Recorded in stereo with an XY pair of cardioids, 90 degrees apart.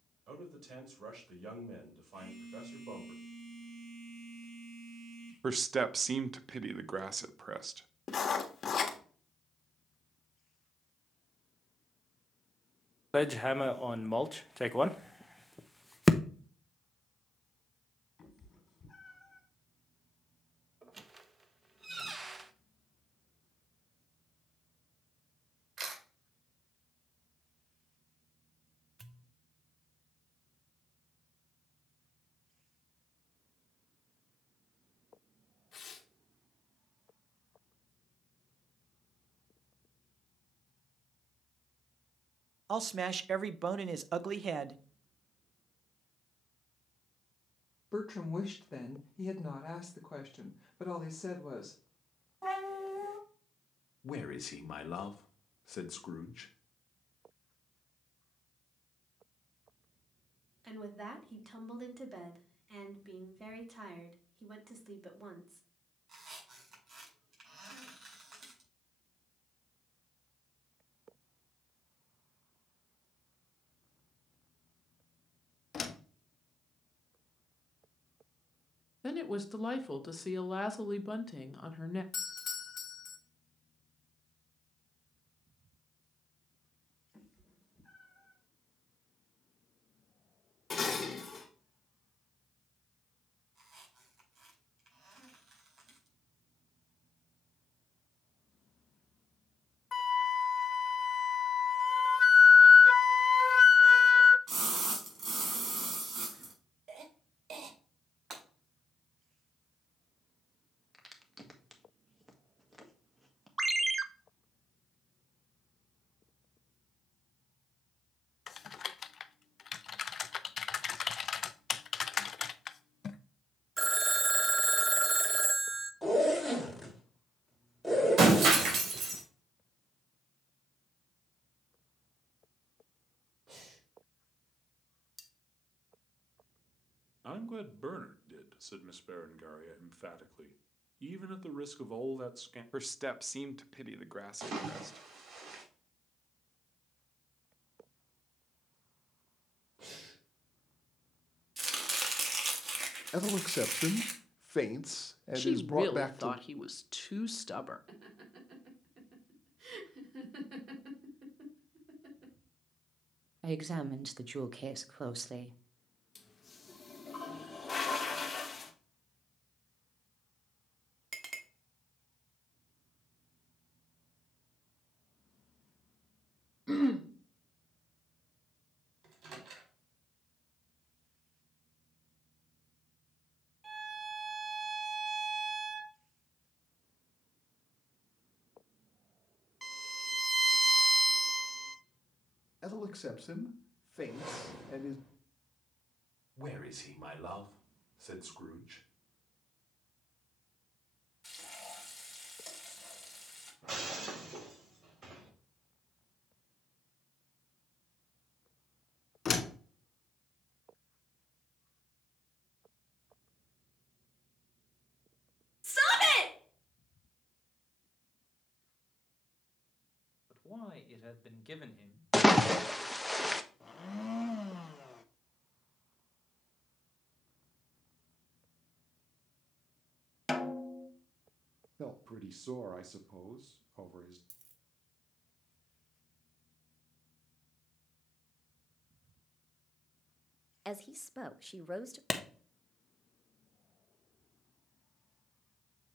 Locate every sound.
0.3 s a man speaking: 55° right, 4 m
2.1 s a phone buzzing: 50° right, 3.5 m
5.4 s a man speaking: 45° right, 0.8 m
8.1 s writing: 50° left, 1.7 m
13.1 s hammering: 5° left, 0.7 m
18.2 s a cat meowing: 45° left, 3 m
20.8 s a squeak: 35° right, 0.8 m
25.8 s a camera shutter: 60° right, 2 m
29.0 s a pop: 40° right, 0.8 m
35.7 s tearing paper: 55° left, 1.6 m
42.7 s a man speaking: 55° right, 0.7 m
47.9 s a woman speaking: 25° left, 1.4 m
52.4 s a cat meowing: 10° right, 3 m
54.0 s a man speaking: 65° left, 0.9 m
60.6 s a woman speaking: 30° right, 2.5 m
66.1 s a squeak: 50° right, 5 m
75.7 s a door slam: 45° left, 1.4 m
79.0 s a woman speaking: 20° left, 1.3 m
82.1 s a doorbell: 50° left, 2.5 m
87.1 s a cat meowing: 5° left, 2.5 m
90.7 s dishes clattering: 35° left, 2.5 m
93.5 s a squeak: 55° right, 5 m
99.9 s a flute: 40° left, 0.6 m
104.5 s a splash: 50° right, 4 m
106.9 s a cough: 65° right, 2.0 m
108.3 s breaking glass: 45° right, 4.5 m
110.9 s a crack: 10° right, 1.7 m
113.6 s a ringtone: 25° right, 0.7 m
118.5 s typing on a keyboard: 50° left, 0.5 m
123.8 s a phone ringing: 30° right, 0.9 m
126.0 s a zipper: straight ahead, 3 m
128.2 s breaking glass: 60° right, 3.5 m
133.5 s breathing: 40° right, 4 m
135.2 s cutlery clinking: 5° right, 1.1 m
137.2 s a man speaking: 35° right, 1.2 m
142.7 s a man speaking: 15° right, 0.8 m
144.4 s a splash: 65° right, 2.5 m
149.8 s breathing: 40° right, 4 m
151.6 s chopping: 30° right, 1.9 m
153.1 s a man speaking: 15° left, 0.8 m
155.3 s a woman speaking: 25° left, 0.8 m
157.9 s laughter: 55° right, 3.5 m
163.4 s a woman speaking: 40° right, 0.9 m
166.2 s a toilet flushing: 35° left, 1.4 m
171.1 s a clink: 30° right, 1.7 m
176.7 s throat clearing: 5° right, 1.6 m
179.0 s a microwave: 70° right, 3 m
183.6 s a violin: 35° right, 1.2 m
189.6 s a violin: 15° right, 1.1 m
192.6 s a man speaking: 20° left, 2 m
194.0 s a whoosh: 20° right, 4 m
196.4 s a man speaking: 50° right, 4.5 m
201.2 s frying: straight ahead, 3 m
203.6 s breaking glass: 50° right, 4 m
209.2 s a door slam: 55° left, 2.5 m
215.6 s a shout: 15° right, 3.5 m
220.3 s a man speaking: 20° left, 1.7 m
222.1 s a splash: 5° left, 0.8 m
223.6 s a blender: 25° left, 0.9 m
230.3 s a snare drum: 10° left, 1.1 m
231.8 s a man speaking: 55° right, 0.8 m
234.3 s a dropped coin: 65° right, 1.5 m
240.7 s a woman speaking: 5° right, 0.8 m
242.1 s a clap: 15° left, 1.0 m